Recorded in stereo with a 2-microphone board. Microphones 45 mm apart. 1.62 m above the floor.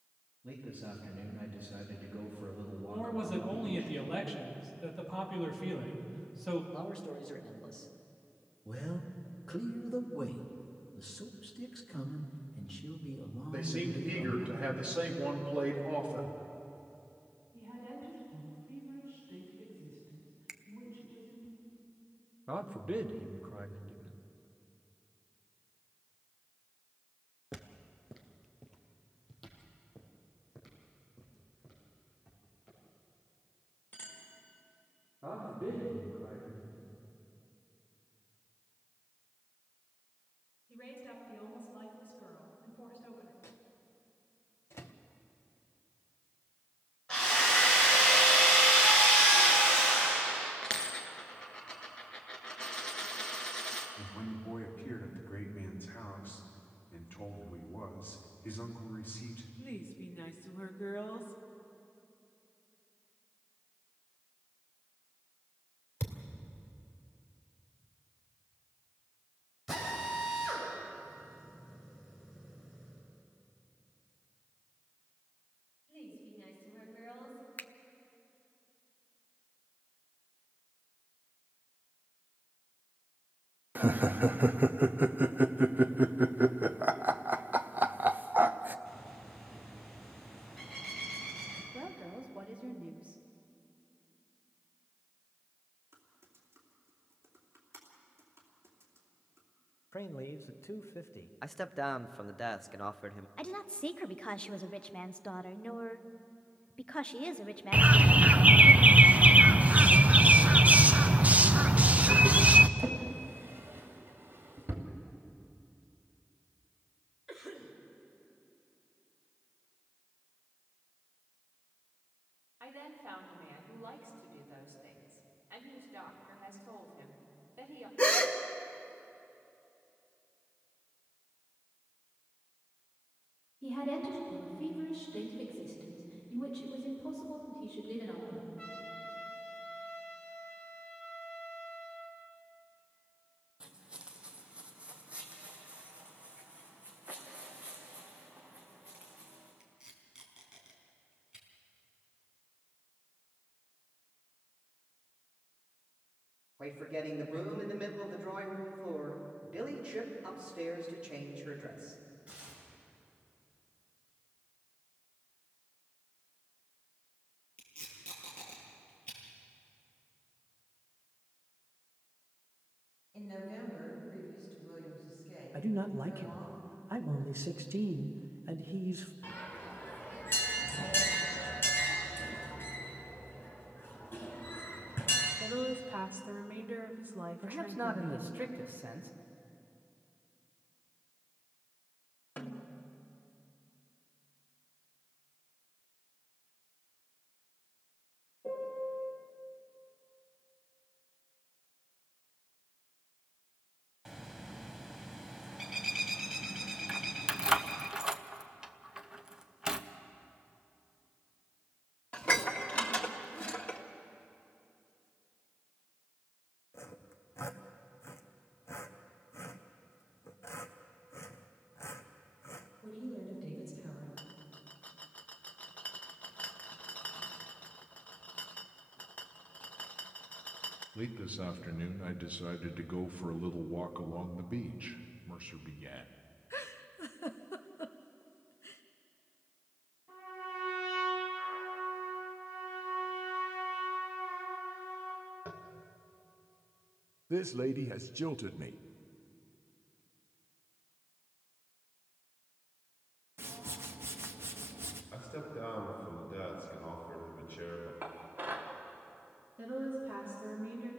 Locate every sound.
0.4 s a man speaking: 45° right (ahead or behind), 3 m
2.9 s a man speaking: 5° right (ahead or behind), 3 m
6.7 s a man speaking: 15° left (ahead or behind), 2.5 m
8.7 s a man speaking: 5° left (ahead or behind), 2.5 m
13.5 s a man speaking: 25° right (ahead or behind), 3.5 m
17.5 s a woman speaking: 70° right (ahead or behind), 5 m
20.5 s a finger snap: 10° right (ahead or behind), 0.7 m
22.5 s a man speaking: 30° right (ahead or behind), 1.4 m
27.5 s footsteps: 5° right (ahead or behind), 1.6 m; by 32.8 s 5° left (ahead or behind), 8.5 m
33.9 s a clink: 35° left (ahead or behind), 5 m
35.2 s a man speaking: 35° right (ahead or behind), 5 m
40.7 s a woman speaking: 45° left (ahead or behind), 7.5 m
43.4 s a microwave: 70° left (ahead or behind), 1.1 m
47.1 s a drill: 15° left (ahead or behind), 10 m
50.6 s a dropped coin: 15° left (ahead or behind), 2.5 m
54.0 s a man speaking: 45° left (ahead or behind), 4 m
59.6 s a woman speaking: 50° left (ahead or behind), 2 m
66.0 s a thud: 65° left (ahead or behind), 2.5 m
69.7 s a drill: 5° right (ahead or behind), 8 m
75.9 s a woman speaking: 40° left (ahead or behind), 9 m
77.6 s a finger snap: 40° left (ahead or behind), 0.5 m
83.8 s laughter: 45° right (ahead or behind), 0.8 m
88.8 s a bird: 5° left (ahead or behind), 7 m
91.7 s a woman speaking: 30° right (ahead or behind), 1.5 m
95.9 s typing on a keyboard: 70° right (ahead or behind), 3 m
99.9 s a man speaking: 75° left (ahead or behind), 0.8 m
101.4 s a man speaking: 5° left (ahead or behind), 0.7 m
103.4 s a woman speaking: 25° left (ahead or behind), 0.9 m
107.7 s a bird: 30° right (ahead or behind), 0.6 m
112.8 s a drawer: 55° right (ahead or behind), 2.5 m
117.3 s a cough: 10° right (ahead or behind), 4 m
122.6 s a woman speaking: 55° right (ahead or behind), 4.5 m
128.0 s a gasp: 35° left (ahead or behind), 1.6 m
133.6 s a woman speaking: 10° left (ahead or behind), 5 m
138.6 s a trumpet: 15° left (ahead or behind), 3 m
143.6 s footsteps: 20° right (ahead or behind), 2 m; by 149.5 s 35° right (ahead or behind), 6.5 m
149.6 s tape being pulled: 15° right (ahead or behind), 3.5 m
156.6 s a man speaking: 25° right (ahead or behind), 4.5 m
162.3 s tearing paper: 30° right (ahead or behind), 5.5 m
167.6 s tape being pulled: 25° left (ahead or behind), 6 m
173.1 s a woman speaking: 15° left (ahead or behind), 8.5 m
175.5 s a man speaking: 75° right (ahead or behind), 1.5 m
179.2 s a bell: 55° left (ahead or behind), 5 m
185.4 s a woman speaking: 40° right (ahead or behind), 1.5 m
187.4 s a man speaking: 45° right (ahead or behind), 1.5 m
192.4 s a snare drum: 45° left (ahead or behind), 1.7 m
198.4 s a piano: 30° left (ahead or behind), 5.5 m
204.1 s a bird: 5° right (ahead or behind), 1.6 m
206.9 s keys jangling: 15° right (ahead or behind), 0.8 m
212.1 s dishes clattering: 35° left (ahead or behind), 1.8 m
216.7 s sawing: 80° left, 1.0 m
222.8 s a woman speaking: centre (ahead or behind), 8.5 m
224.2 s a rattle: 35° left (ahead or behind), 0.9 m
230.9 s a man speaking: 30° right (ahead or behind), 1.2 m
236.5 s a giggle: 75° left (ahead or behind), 0.7 m
240.1 s a trumpet: 25° right (ahead or behind), 7.5 m
245.4 s tapping: 50° right (ahead or behind), 1.7 m
247.3 s a man speaking: 85° right, 0.6 m
253.4 s a whoosh: 65° right (ahead or behind), 1.1 m
255.1 s a man speaking: 45° left (ahead or behind), 7.5 m
258.0 s dishes clattering: 50° right (ahead or behind), 2.5 m
259.6 s a woman speaking: 50° right (ahead or behind), 4 m